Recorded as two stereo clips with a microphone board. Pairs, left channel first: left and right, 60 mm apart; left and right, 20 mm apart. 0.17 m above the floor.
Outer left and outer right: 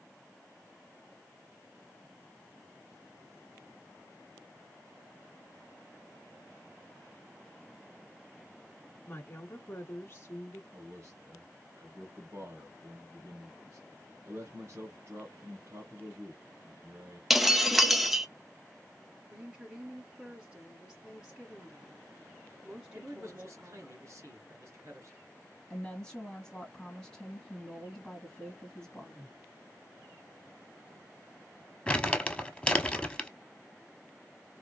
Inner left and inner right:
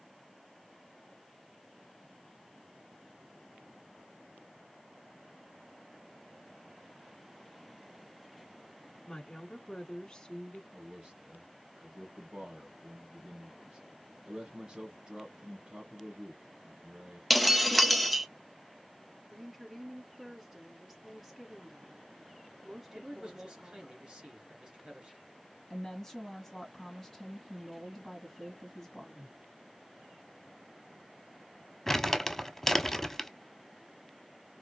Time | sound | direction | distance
9.0 | a woman speaking | 35° left (ahead or behind) | 1.3 m
10.7 | a man speaking | 45° right (ahead or behind) | 2.5 m
17.3 | breaking glass | 5° right (ahead or behind) | 0.6 m
19.3 | a woman speaking | 15° right (ahead or behind) | 1.4 m
22.9 | a man speaking | 45° right (ahead or behind) | 3 m
25.7 | a woman speaking | 10° left (ahead or behind) | 1.8 m
31.9 | crumpling | 20° left (ahead or behind) | 0.8 m